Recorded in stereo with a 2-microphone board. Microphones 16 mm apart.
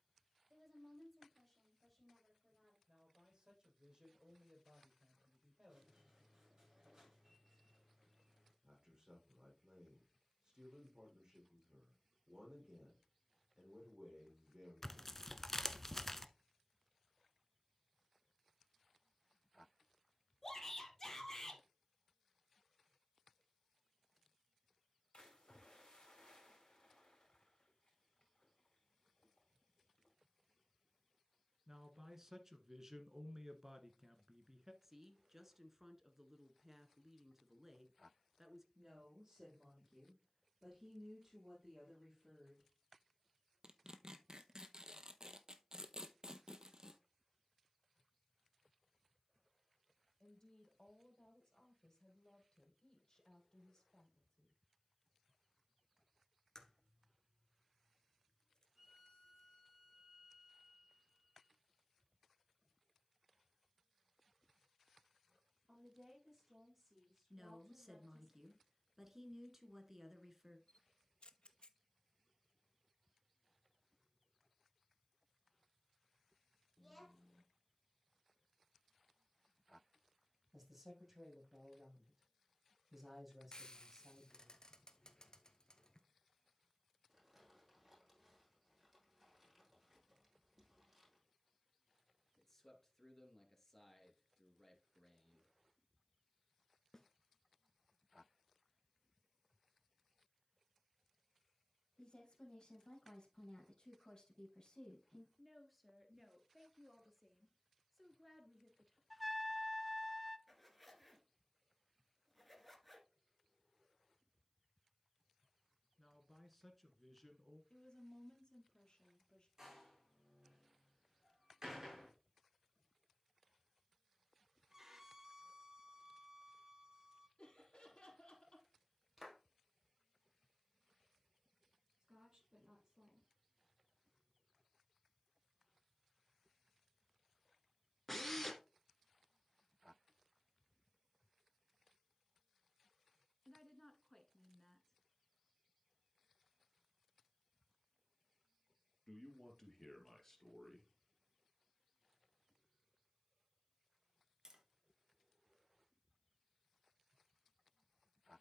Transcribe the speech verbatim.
It was a moment's impression that she never forgot it. Now by such a vision, only a body can be beheld. After supper, I played, still in partnership with her, won again, and went away very What are you doing? Now by such a vision, only a body can be beheld. See, just in front of the little path leading to the lake, that was... No, said Montague, but he knew to what the other referred. Indeed, all about its office had loved him, each after his faculty. On the day the storm ceased... No, Walter said Montague, but he knew to what the other referred. Yes. As the secretary looked all around it, his eyes rested on the side door. It swept through them like a scythe through ripe grain. These explanations likewise point out the true course to be pursued. And no, sir, no. Thank you all the same. So glad we hit the top. Now by such a vision, oh... It was a moment's impression, but... Scotched, but not slain. And I did not quite mean that. Do you want to hear my story?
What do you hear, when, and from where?
0.5 s a woman speaking: centre (ahead or behind), 4 m
2.9 s a man speaking: 45° right (ahead or behind), 4.5 m
5.7 s a squeak: 40° right (ahead or behind), 6.5 m
8.6 s a man speaking: 35° right (ahead or behind), 5.5 m
14.8 s tearing paper: 20° left (ahead or behind), 0.7 m
20.4 s a shout: 20° left (ahead or behind), 3 m
25.1 s a splash: 65° left (ahead or behind), 4 m
31.7 s a man speaking: 20° right (ahead or behind), 1.1 m
34.8 s a woman speaking: 15° right (ahead or behind), 1.1 m
38.8 s a woman speaking: 15° right (ahead or behind), 5 m
43.6 s tearing paper: 35° right (ahead or behind), 0.7 m
50.2 s a woman speaking: 45° left (ahead or behind), 4 m
56.5 s a crack: 40° left (ahead or behind), 1.8 m
58.8 s a violin: 25° right (ahead or behind), 2.5 m
65.7 s a woman speaking: 20° right (ahead or behind), 6.5 m
67.3 s a woman speaking: 15° right (ahead or behind), 1.5 m
70.7 s a camera shutter: 70° left (ahead or behind), 0.5 m
76.8 s a child speaking: 10° left (ahead or behind), 2 m
80.5 s a man speaking: 10° right (ahead or behind), 6 m
83.5 s frying: 45° left (ahead or behind), 1.0 m
87.1 s crumpling: 15° right (ahead or behind), 4.5 m
92.4 s a man speaking: 25° left (ahead or behind), 2.5 m
96.9 s a snare drum: 25° left (ahead or behind), 0.7 m
102.0 s a woman speaking: 55° left (ahead or behind), 4 m
105.4 s a woman speaking: 5° left (ahead or behind), 1.8 m
109.1 s a trumpet: 5° left (ahead or behind), 0.5 m
110.5 s a zipper: 10° left (ahead or behind), 1.9 m
116.0 s a man speaking: 10° left (ahead or behind), 1.5 m
117.7 s a woman speaking: 50° left (ahead or behind), 2.5 m
119.6 s a door slam: 35° right (ahead or behind), 5.5 m
124.7 s a violin: 20° right (ahead or behind), 0.7 m
127.4 s laughter: 60° left (ahead or behind), 4 m
129.2 s a clap: 10° right (ahead or behind), 3 m
132.0 s a woman speaking: 50° right (ahead or behind), 4.5 m
138.1 s a drill: 10° left (ahead or behind), 1.6 m
143.4 s a woman speaking: 20° left (ahead or behind), 1.1 m
149.1 s a man speaking: 25° left (ahead or behind), 2 m
154.4 s tapping: 35° right (ahead or behind), 1.6 m